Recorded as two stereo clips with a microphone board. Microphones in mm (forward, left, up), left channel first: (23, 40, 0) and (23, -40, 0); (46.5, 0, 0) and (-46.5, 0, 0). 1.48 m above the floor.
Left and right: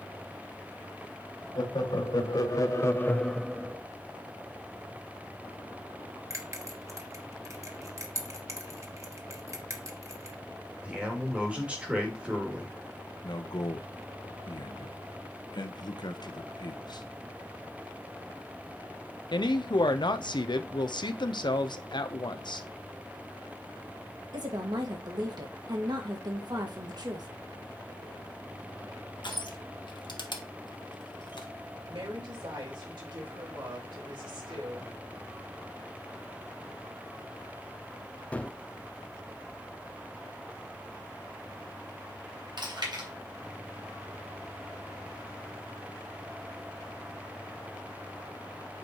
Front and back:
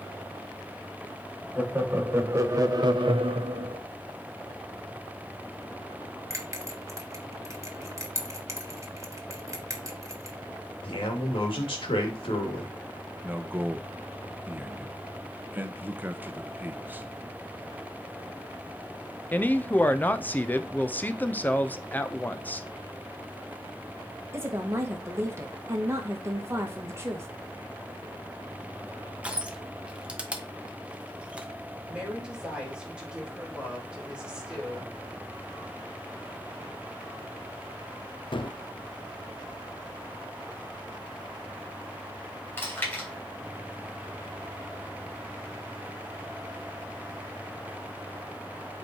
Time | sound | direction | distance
1.6 | laughter | 105° left | 2.5 m
6.3 | a bell | 130° right | 1.4 m
10.8 | a man speaking | 15° right | 2.5 m
13.2 | a man speaking | 110° left | 0.9 m
19.3 | a woman speaking | 70° left | 0.8 m
24.3 | a woman speaking | 120° right | 2.0 m
29.2 | crushing | 105° left | 1.1 m
31.9 | a woman speaking | 100° right | 4.5 m
38.3 | a gunshot | 15° left | 0.6 m
42.6 | chewing | 70° right | 4.5 m